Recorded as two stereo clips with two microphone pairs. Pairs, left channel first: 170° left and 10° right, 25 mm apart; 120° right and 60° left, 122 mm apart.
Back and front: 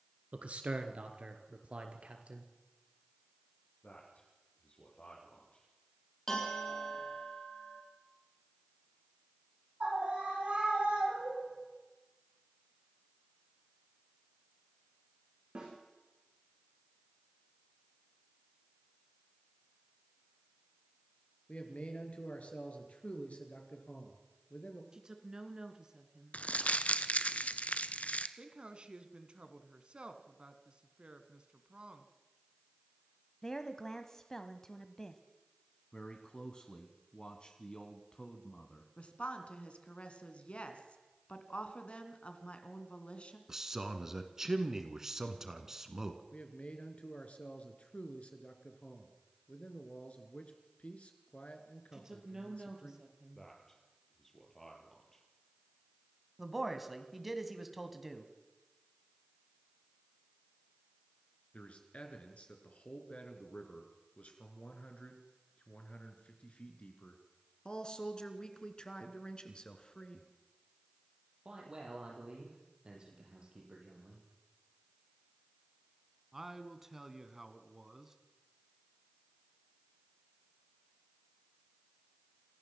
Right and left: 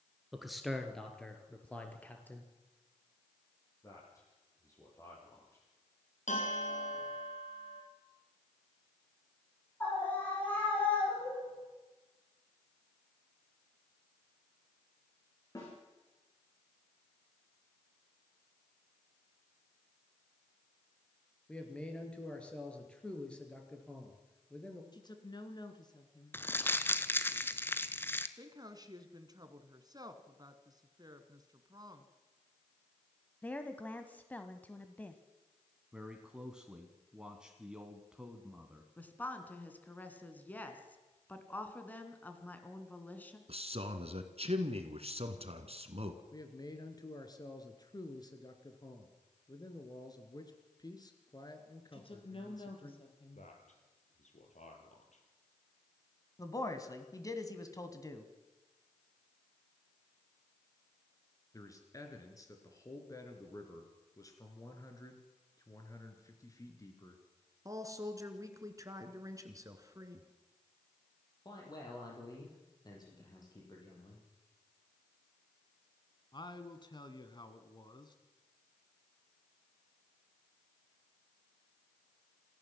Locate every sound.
0.3 s a man speaking: 25° right, 2.5 m; by 2.5 s 45° right, 3.5 m
3.8 s a man speaking: 175° left, 8.5 m
6.3 s a bell: 125° right, 4 m
9.8 s a scream: 45° right, 9.5 m
15.6 s a snare drum: 60° right, 8 m
21.5 s a man speaking: 160° left, 4 m
24.9 s a woman speaking: 75° right, 2.5 m
26.3 s crumpling: 170° left, 0.9 m
28.4 s a woman speaking: 15° left, 1.8 m
33.4 s a woman speaking: 175° right, 1.1 m
35.9 s a man speaking: 140° left, 1.7 m
39.0 s a woman speaking: 165° left, 2.5 m
43.5 s a man speaking: 55° left, 2 m
46.3 s a man speaking: 175° right, 2.5 m
51.9 s a woman speaking: 80° right, 4 m
53.4 s a man speaking: 120° right, 4.5 m
56.4 s a man speaking: 95° right, 1.8 m
61.5 s a man speaking: straight behind, 3.5 m
67.7 s a man speaking: 120° left, 2.5 m
71.5 s a man speaking: 65° right, 7.5 m
76.3 s a man speaking: 85° right, 1.6 m